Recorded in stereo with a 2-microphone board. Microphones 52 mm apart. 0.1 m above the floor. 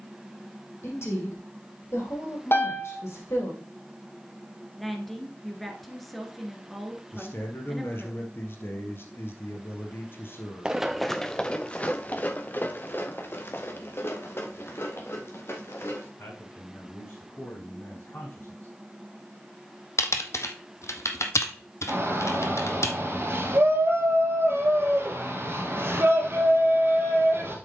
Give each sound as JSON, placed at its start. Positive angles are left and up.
{"t": 0.8, "sound": "a woman speaking", "side_deg": 60, "distance_m": 5.5}
{"t": 2.5, "sound": "a piano", "side_deg": 50, "distance_m": 1.5}
{"t": 4.8, "sound": "a woman speaking", "side_deg": 0, "distance_m": 1.5}
{"t": 7.1, "sound": "a man speaking", "side_deg": 50, "distance_m": 1.9}
{"t": 10.7, "sound": "running footsteps", "side_deg": -15, "distance_m": 0.6}
{"t": 16.2, "sound": "a man speaking", "side_deg": 45, "distance_m": 5.0}
{"t": 20.0, "sound": "typing on a keyboard", "side_deg": 65, "distance_m": 1.0}
{"t": 21.9, "sound": "a shout", "side_deg": -50, "distance_m": 3.0}